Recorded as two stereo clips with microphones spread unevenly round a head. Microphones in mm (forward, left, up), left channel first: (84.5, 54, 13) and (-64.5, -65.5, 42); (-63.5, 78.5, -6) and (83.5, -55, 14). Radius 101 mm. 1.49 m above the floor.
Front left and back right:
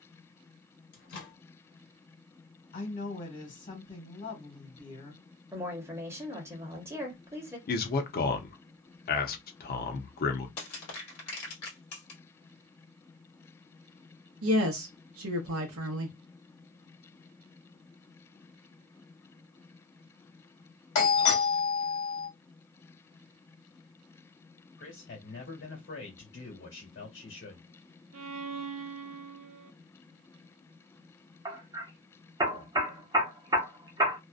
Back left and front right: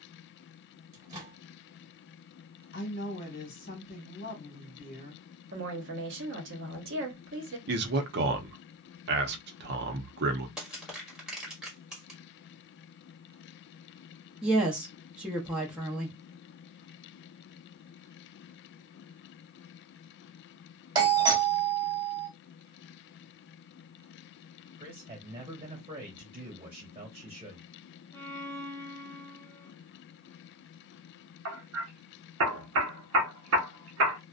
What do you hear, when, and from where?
0.9 s a microwave: 30° left, 1.3 m
2.7 s a woman speaking: 90° left, 1.3 m
5.5 s a woman speaking: 70° right, 1.0 m
7.7 s a man speaking: 5° right, 0.7 m
10.6 s crushing: 40° left, 1.3 m
14.4 s a woman speaking: 130° right, 0.6 m
20.9 s a doorbell: 30° left, 1.3 m
24.8 s a man speaking: 25° left, 1.2 m
28.1 s a violin: 145° right, 0.8 m
31.4 s hammering: 70° right, 0.7 m